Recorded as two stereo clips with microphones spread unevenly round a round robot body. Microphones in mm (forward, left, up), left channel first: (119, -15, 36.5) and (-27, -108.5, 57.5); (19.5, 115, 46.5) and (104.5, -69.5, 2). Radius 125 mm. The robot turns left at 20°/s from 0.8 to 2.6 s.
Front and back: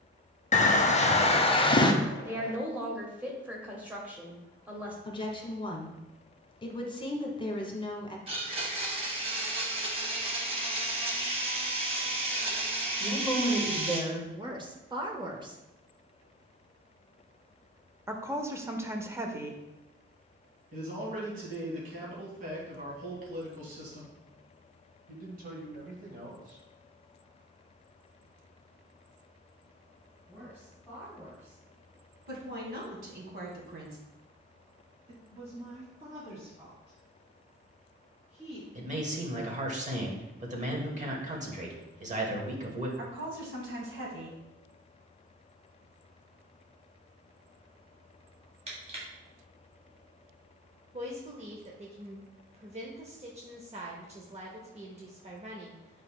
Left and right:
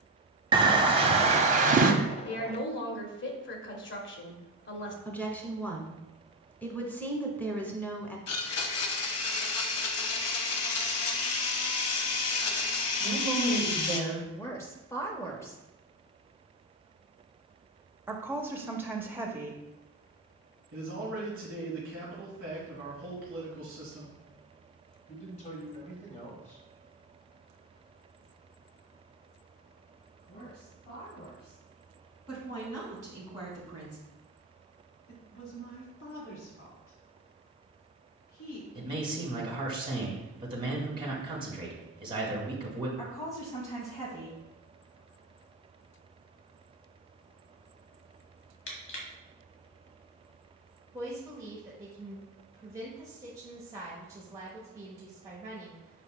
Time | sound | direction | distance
0.5 | a bird | 5° right | 1.0 m
2.2 | a woman speaking | 135° left | 1.2 m
5.0 | a woman speaking | 20° left | 1.3 m
8.3 | a blender | 145° left | 0.6 m
13.0 | a woman speaking | 90° right | 1.8 m
14.3 | a woman speaking | 155° right | 1.0 m
18.1 | a woman speaking | 75° right | 0.9 m
20.7 | a man speaking | 105° right | 2.5 m
25.1 | a man speaking | straight behind | 1.9 m
30.3 | a woman speaking | 130° left | 3 m
32.3 | a woman speaking | 130° right | 3 m
35.1 | a woman speaking | 150° left | 2.5 m
38.8 | a man speaking | 110° right | 1.8 m
43.0 | a woman speaking | 165° right | 2.5 m
48.7 | crushing | 150° left | 1.6 m
50.9 | a woman speaking | 115° right | 1.1 m